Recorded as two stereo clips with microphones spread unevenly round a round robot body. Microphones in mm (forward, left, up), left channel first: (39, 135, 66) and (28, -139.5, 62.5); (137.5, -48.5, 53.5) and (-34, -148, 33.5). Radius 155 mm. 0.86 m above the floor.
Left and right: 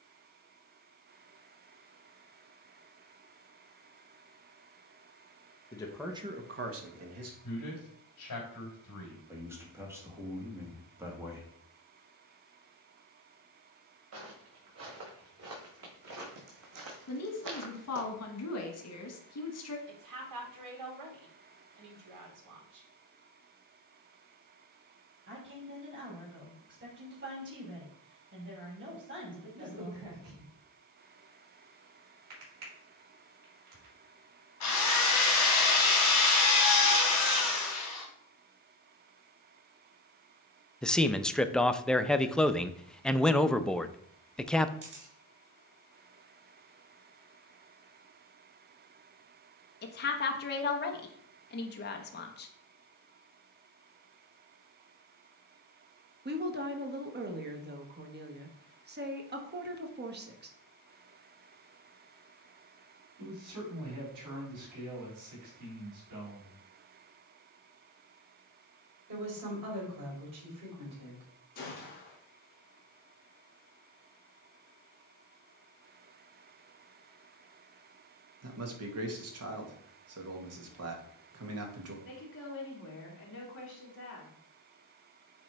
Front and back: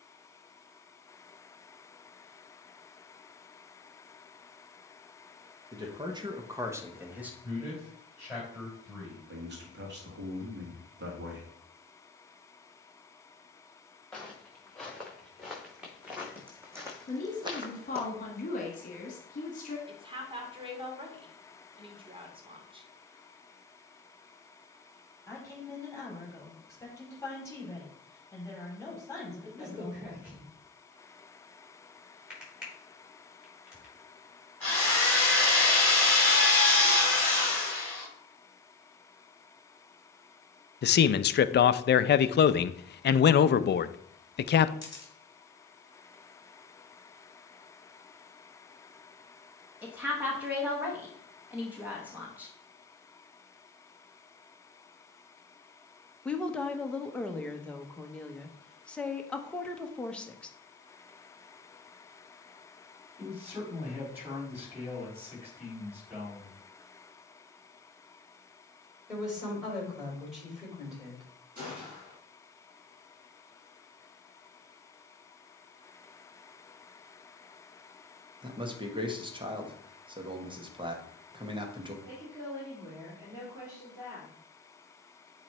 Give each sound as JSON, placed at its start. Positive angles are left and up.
{"t": 5.7, "sound": "a man speaking", "azimuth_deg": 155, "distance_m": 1.2}
{"t": 7.4, "sound": "a man speaking", "azimuth_deg": 125, "distance_m": 3.5}
{"t": 9.3, "sound": "a man speaking", "azimuth_deg": -175, "distance_m": 1.6}
{"t": 14.1, "sound": "footsteps", "azimuth_deg": -55, "distance_m": 4.5}
{"t": 17.1, "sound": "a woman speaking", "azimuth_deg": 85, "distance_m": 1.5}
{"t": 19.9, "sound": "a woman speaking", "azimuth_deg": -85, "distance_m": 2.5}
{"t": 25.3, "sound": "a woman speaking", "azimuth_deg": -45, "distance_m": 5.0}
{"t": 29.5, "sound": "a crack", "azimuth_deg": -65, "distance_m": 3.5}
{"t": 34.6, "sound": "a drill", "azimuth_deg": 115, "distance_m": 3.5}
{"t": 40.8, "sound": "a man speaking", "azimuth_deg": 0, "distance_m": 0.5}
{"t": 44.8, "sound": "a camera shutter", "azimuth_deg": -40, "distance_m": 3.0}
{"t": 49.8, "sound": "a woman speaking", "azimuth_deg": 135, "distance_m": 1.0}
{"t": 56.2, "sound": "a woman speaking", "azimuth_deg": -60, "distance_m": 1.2}
{"t": 63.2, "sound": "a man speaking", "azimuth_deg": -70, "distance_m": 4.5}
{"t": 69.1, "sound": "a woman speaking", "azimuth_deg": -60, "distance_m": 4.0}
{"t": 71.5, "sound": "a gunshot", "azimuth_deg": 150, "distance_m": 3.0}
{"t": 78.4, "sound": "a man speaking", "azimuth_deg": -95, "distance_m": 1.6}
{"t": 82.0, "sound": "a woman speaking", "azimuth_deg": 130, "distance_m": 2.5}